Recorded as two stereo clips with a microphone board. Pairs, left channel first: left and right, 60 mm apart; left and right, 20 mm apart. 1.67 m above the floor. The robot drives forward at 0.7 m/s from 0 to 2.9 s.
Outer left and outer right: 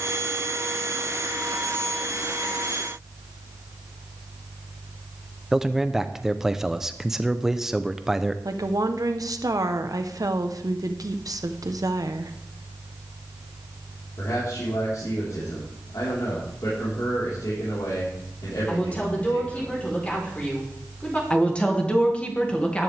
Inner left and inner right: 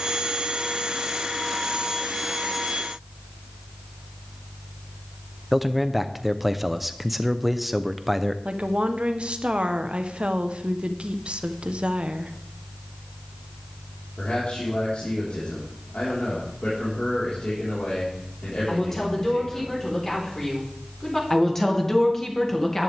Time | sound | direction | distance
5.5 | a man speaking | 5° right (ahead or behind) | 0.8 m
8.4 | a woman speaking | 75° right (ahead or behind) | 1.1 m
14.2 | a man speaking | 80° left | 4.5 m
18.7 | a woman speaking | 25° left (ahead or behind) | 4 m
21.3 | a woman speaking | 20° left (ahead or behind) | 2.5 m